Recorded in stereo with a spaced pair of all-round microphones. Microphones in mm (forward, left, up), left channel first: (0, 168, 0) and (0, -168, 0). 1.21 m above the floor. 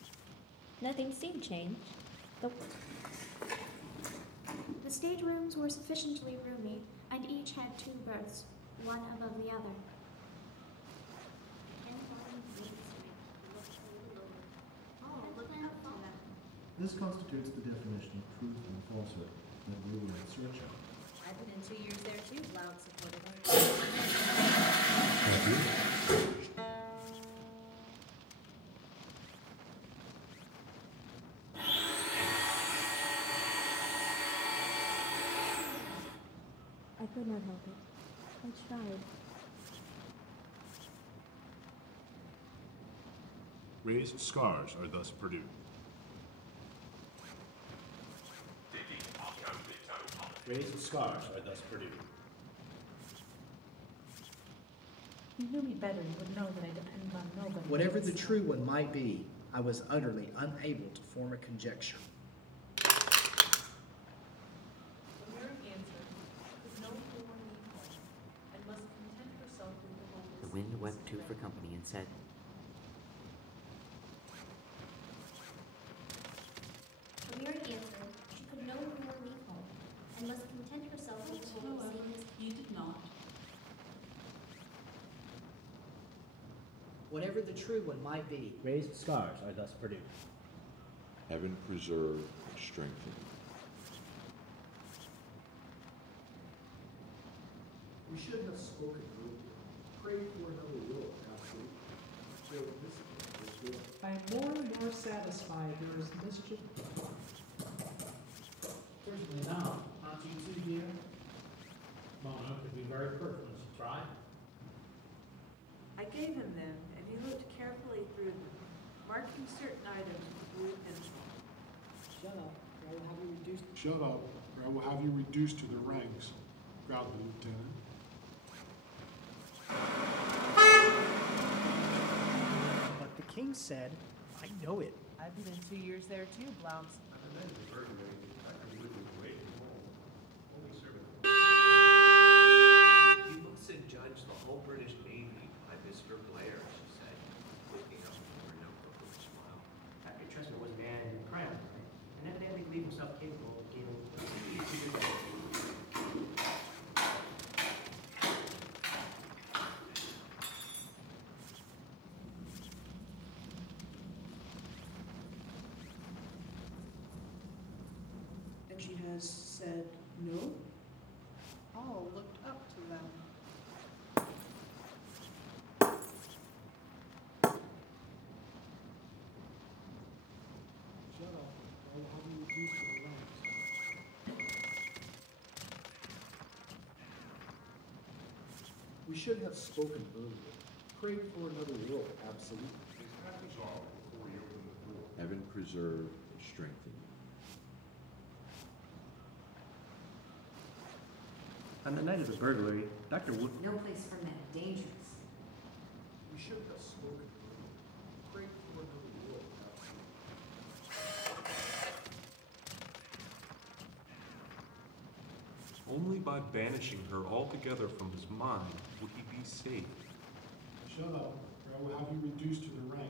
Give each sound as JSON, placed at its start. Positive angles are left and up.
{"t": 0.8, "sound": "a woman speaking", "side_deg": 20, "distance_m": 1.1}
{"t": 2.6, "sound": "footsteps", "side_deg": 0, "distance_m": 4.5}
{"t": 4.8, "sound": "a woman speaking", "side_deg": 50, "distance_m": 1.4}
{"t": 11.7, "sound": "a woman speaking", "side_deg": -55, "distance_m": 3.0}
{"t": 15.0, "sound": "a woman speaking", "side_deg": -50, "distance_m": 2.5}
{"t": 16.8, "sound": "a man speaking", "side_deg": -60, "distance_m": 2.0}
{"t": 21.2, "sound": "a woman speaking", "side_deg": 30, "distance_m": 1.8}
{"t": 23.4, "sound": "a toilet flushing", "side_deg": 15, "distance_m": 3.0}
{"t": 25.2, "sound": "a man speaking", "side_deg": -85, "distance_m": 2.5}
{"t": 26.6, "sound": "a guitar", "side_deg": 5, "distance_m": 1.3}
{"t": 31.5, "sound": "a blender", "side_deg": -10, "distance_m": 3.0}
{"t": 37.0, "sound": "a woman speaking", "side_deg": 10, "distance_m": 0.6}
{"t": 43.8, "sound": "a man speaking", "side_deg": -65, "distance_m": 0.8}
{"t": 48.7, "sound": "whispering", "side_deg": -10, "distance_m": 0.9}
{"t": 50.5, "sound": "a man speaking", "side_deg": -20, "distance_m": 3.5}
{"t": 55.4, "sound": "a woman speaking", "side_deg": -5, "distance_m": 2.5}
{"t": 57.7, "sound": "a man speaking", "side_deg": 40, "distance_m": 1.4}
{"t": 62.8, "sound": "crushing", "side_deg": -50, "distance_m": 0.7}
{"t": 65.2, "sound": "a woman speaking", "side_deg": -5, "distance_m": 6.0}
{"t": 70.4, "sound": "a man speaking", "side_deg": -5, "distance_m": 0.9}
{"t": 77.3, "sound": "a woman speaking", "side_deg": 20, "distance_m": 3.0}
{"t": 81.2, "sound": "a woman speaking", "side_deg": -75, "distance_m": 4.0}
{"t": 87.1, "sound": "a man speaking", "side_deg": -20, "distance_m": 2.5}
{"t": 88.6, "sound": "a man speaking", "side_deg": -25, "distance_m": 0.7}
{"t": 91.3, "sound": "a man speaking", "side_deg": -20, "distance_m": 0.8}
{"t": 98.1, "sound": "a man speaking", "side_deg": -55, "distance_m": 8.5}
{"t": 104.0, "sound": "a woman speaking", "side_deg": -30, "distance_m": 2.0}
{"t": 106.8, "sound": "typing on a keyboard", "side_deg": -40, "distance_m": 6.5}
{"t": 109.0, "sound": "a man speaking", "side_deg": -20, "distance_m": 4.0}
{"t": 116.0, "sound": "a woman speaking", "side_deg": -80, "distance_m": 2.5}
{"t": 122.2, "sound": "a man speaking", "side_deg": 25, "distance_m": 2.0}
{"t": 123.8, "sound": "a man speaking", "side_deg": -75, "distance_m": 1.8}
{"t": 129.7, "sound": "a car horn", "side_deg": -65, "distance_m": 3.5}
{"t": 133.0, "sound": "a man speaking", "side_deg": 0, "distance_m": 0.9}
{"t": 135.2, "sound": "a woman speaking", "side_deg": -5, "distance_m": 1.0}
{"t": 137.1, "sound": "a man speaking", "side_deg": -70, "distance_m": 7.0}
{"t": 141.2, "sound": "a violin", "side_deg": -45, "distance_m": 0.7}
{"t": 143.2, "sound": "a man speaking", "side_deg": -55, "distance_m": 4.0}
{"t": 150.0, "sound": "a man speaking", "side_deg": -80, "distance_m": 5.0}
{"t": 154.2, "sound": "footsteps", "side_deg": -80, "distance_m": 7.0}
{"t": 160.4, "sound": "cutlery clinking", "side_deg": -65, "distance_m": 3.0}
{"t": 162.0, "sound": "a crack", "side_deg": -30, "distance_m": 8.5}
{"t": 168.7, "sound": "a woman speaking", "side_deg": 25, "distance_m": 3.0}
{"t": 171.7, "sound": "a woman speaking", "side_deg": 15, "distance_m": 2.0}
{"t": 174.2, "sound": "breaking glass", "side_deg": -10, "distance_m": 0.5}
{"t": 181.1, "sound": "a man speaking", "side_deg": -70, "distance_m": 1.4}
{"t": 182.5, "sound": "an alarm clock", "side_deg": 5, "distance_m": 0.6}
{"t": 184.3, "sound": "a snare drum", "side_deg": -80, "distance_m": 5.5}
{"t": 189.1, "sound": "a man speaking", "side_deg": 20, "distance_m": 1.8}
{"t": 193.0, "sound": "a man speaking", "side_deg": -20, "distance_m": 8.0}
{"t": 195.2, "sound": "a man speaking", "side_deg": 35, "distance_m": 0.9}
{"t": 201.8, "sound": "a man speaking", "side_deg": -55, "distance_m": 0.9}
{"t": 203.6, "sound": "a woman speaking", "side_deg": -75, "distance_m": 3.0}
{"t": 206.3, "sound": "a man speaking", "side_deg": -60, "distance_m": 3.5}
{"t": 210.9, "sound": "a camera shutter", "side_deg": 25, "distance_m": 2.5}
{"t": 215.9, "sound": "a man speaking", "side_deg": -65, "distance_m": 1.4}
{"t": 220.9, "sound": "a man speaking", "side_deg": -75, "distance_m": 5.5}